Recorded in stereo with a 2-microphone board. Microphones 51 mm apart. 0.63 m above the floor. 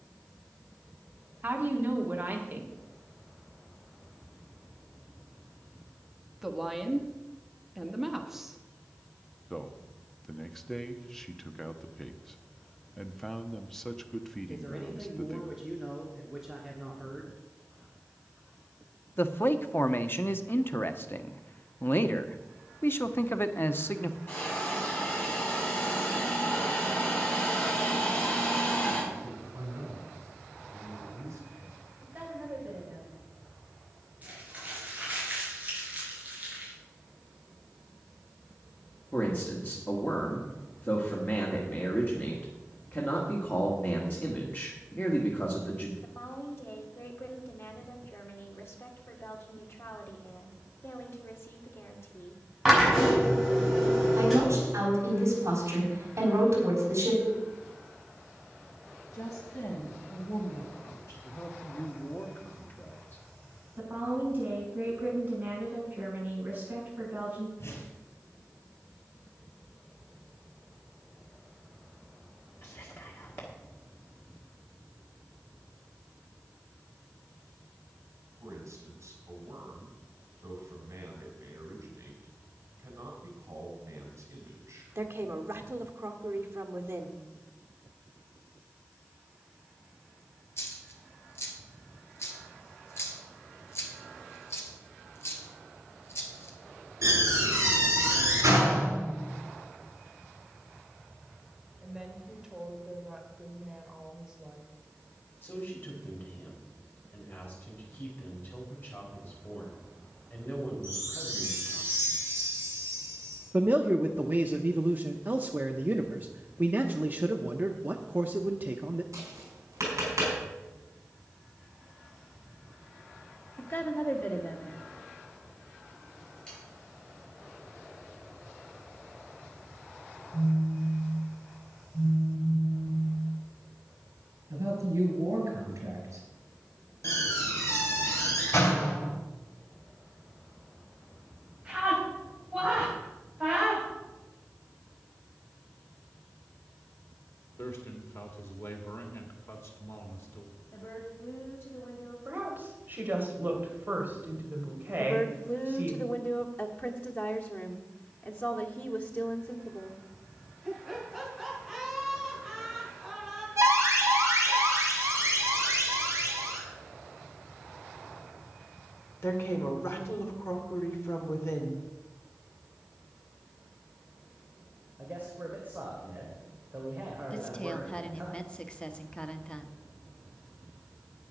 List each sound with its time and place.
1.4 s a woman speaking: 40° right (ahead or behind), 1.5 m
6.4 s a woman speaking: 5° right (ahead or behind), 1.1 m
9.5 s a man speaking: 5° left (ahead or behind), 0.7 m
14.5 s a man speaking: 10° right (ahead or behind), 1.5 m
19.2 s a man speaking: 45° left (ahead or behind), 0.7 m
24.3 s a hiss: 40° left (ahead or behind), 5.5 m
29.1 s a man speaking: 75° right (ahead or behind), 4.5 m
32.0 s a woman speaking: 35° right (ahead or behind), 3.5 m
34.2 s crumpling: 30° right (ahead or behind), 5 m
39.1 s a man speaking: 35° left (ahead or behind), 1.5 m
46.0 s a woman speaking: 55° left (ahead or behind), 1.9 m
52.6 s a drill: centre (ahead or behind), 6.5 m
54.2 s a woman speaking: 70° right (ahead or behind), 4 m
59.1 s a woman speaking: 65° left (ahead or behind), 3.5 m
61.2 s a man speaking: 35° left (ahead or behind), 1.5 m
63.8 s a woman speaking: 35° right (ahead or behind), 6.5 m
67.6 s a whoosh: 60° left (ahead or behind), 4 m
72.6 s whispering: 50° left (ahead or behind), 1.6 m
78.4 s a man speaking: 75° right (ahead or behind), 3.5 m
85.0 s a woman speaking: 60° right (ahead or behind), 1.4 m
90.6 s a dropped coin: 55° left (ahead or behind), 1.9 m
97.0 s a door slam: 70° right (ahead or behind), 5.5 m
101.8 s a woman speaking: 15° right (ahead or behind), 2.5 m
105.4 s a man speaking: 35° left (ahead or behind), 4 m
110.8 s a chime: 55° right (ahead or behind), 5 m
113.5 s a man speaking: 40° right (ahead or behind), 0.7 m
119.1 s tapping: 80° right, 5 m
123.6 s a woman speaking: 40° left (ahead or behind), 1.5 m
126.5 s sawing: 15° left (ahead or behind), 6 m
130.3 s a phone buzzing: 10° left (ahead or behind), 6 m
134.5 s a man speaking: 80° right, 5 m
137.0 s a door slam: 65° left (ahead or behind), 3 m
141.7 s a scream: 20° right (ahead or behind), 4.5 m
147.6 s a man speaking: 60° left (ahead or behind), 2.0 m
150.7 s a woman speaking: 50° left (ahead or behind), 2.5 m
152.2 s a woman speaking: 40° right (ahead or behind), 2.5 m
155.0 s a woman speaking: 40° left (ahead or behind), 1.3 m
160.6 s laughter: 5° right (ahead or behind), 6 m
163.6 s an alarm: 70° right (ahead or behind), 4 m
169.2 s a woman speaking: 55° left (ahead or behind), 2 m
175.0 s a man speaking: 35° right (ahead or behind), 1.9 m
177.3 s a woman speaking: 20° left (ahead or behind), 0.9 m